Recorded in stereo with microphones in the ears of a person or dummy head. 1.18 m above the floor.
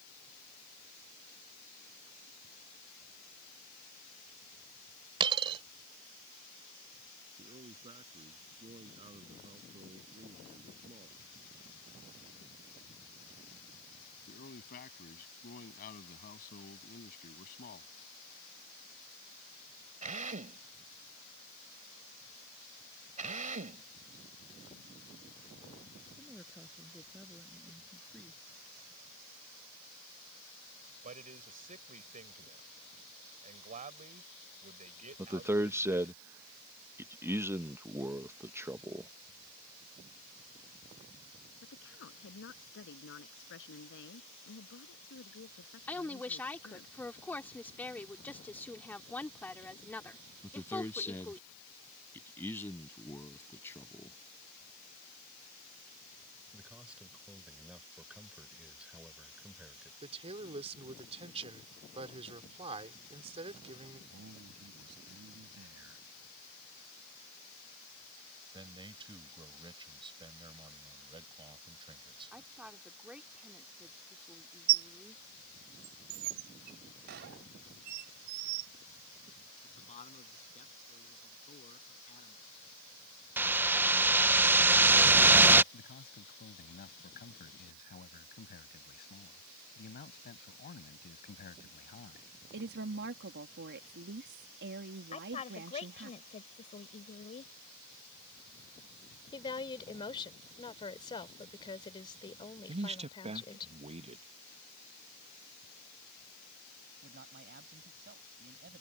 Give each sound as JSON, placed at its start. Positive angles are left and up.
{"t": 5.2, "sound": "a dropped coin", "side_deg": -25}
{"t": 7.4, "sound": "a man speaking", "side_deg": -35}
{"t": 14.3, "sound": "a man speaking", "side_deg": 50}
{"t": 20.0, "sound": "a drill", "side_deg": -40}
{"t": 26.2, "sound": "a woman speaking", "side_deg": 0}
{"t": 31.0, "sound": "a man speaking", "side_deg": -40}
{"t": 35.2, "sound": "a man speaking", "side_deg": -15}
{"t": 41.6, "sound": "a woman speaking", "side_deg": 65}
{"t": 45.9, "sound": "a woman speaking", "side_deg": 10}
{"t": 50.4, "sound": "a man speaking", "side_deg": 15}
{"t": 56.5, "sound": "a man speaking", "side_deg": -5}
{"t": 60.0, "sound": "a man speaking", "side_deg": -30}
{"t": 64.1, "sound": "a man speaking", "side_deg": -80}
{"t": 68.5, "sound": "a man speaking", "side_deg": -25}
{"t": 72.3, "sound": "a woman speaking", "side_deg": -5}
{"t": 74.7, "sound": "a squeak", "side_deg": -50}
{"t": 79.6, "sound": "a man speaking", "side_deg": 35}
{"t": 83.4, "sound": "a whoosh", "side_deg": -10}
{"t": 85.7, "sound": "a man speaking", "side_deg": 45}
{"t": 92.5, "sound": "a woman speaking", "side_deg": -60}
{"t": 95.1, "sound": "a woman speaking", "side_deg": 35}
{"t": 99.3, "sound": "a woman speaking", "side_deg": 25}
{"t": 102.7, "sound": "a man speaking", "side_deg": -35}
{"t": 107.0, "sound": "a man speaking", "side_deg": -55}